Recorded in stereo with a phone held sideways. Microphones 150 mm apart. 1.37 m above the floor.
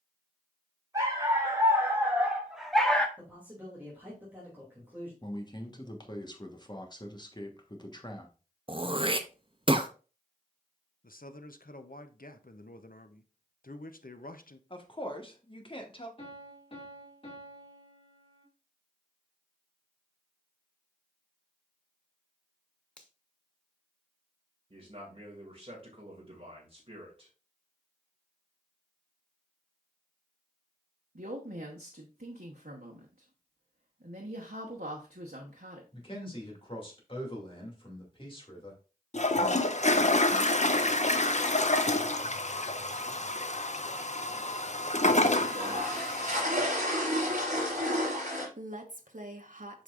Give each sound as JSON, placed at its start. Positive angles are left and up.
{"t": 0.9, "sound": "a dog barking", "side_deg": -20, "distance_m": 2.5}
{"t": 3.2, "sound": "a man speaking", "side_deg": -10, "distance_m": 2.5}
{"t": 5.2, "sound": "a man speaking", "side_deg": 30, "distance_m": 1.2}
{"t": 8.7, "sound": "throat clearing", "side_deg": -35, "distance_m": 0.6}
{"t": 11.0, "sound": "a man speaking", "side_deg": 70, "distance_m": 0.7}
{"t": 14.7, "sound": "a woman speaking", "side_deg": 35, "distance_m": 1.3}
{"t": 16.2, "sound": "a piano", "side_deg": 40, "distance_m": 2.0}
{"t": 23.0, "sound": "a finger snap", "side_deg": 5, "distance_m": 1.1}
{"t": 24.7, "sound": "a man speaking", "side_deg": -40, "distance_m": 2.5}
{"t": 31.1, "sound": "a woman speaking", "side_deg": -85, "distance_m": 1.0}
{"t": 35.9, "sound": "a man speaking", "side_deg": 35, "distance_m": 2.5}
{"t": 39.1, "sound": "a toilet flushing", "side_deg": 50, "distance_m": 0.5}
{"t": 45.4, "sound": "a toilet flushing", "side_deg": -55, "distance_m": 4.5}
{"t": 48.6, "sound": "a woman speaking", "side_deg": -60, "distance_m": 0.7}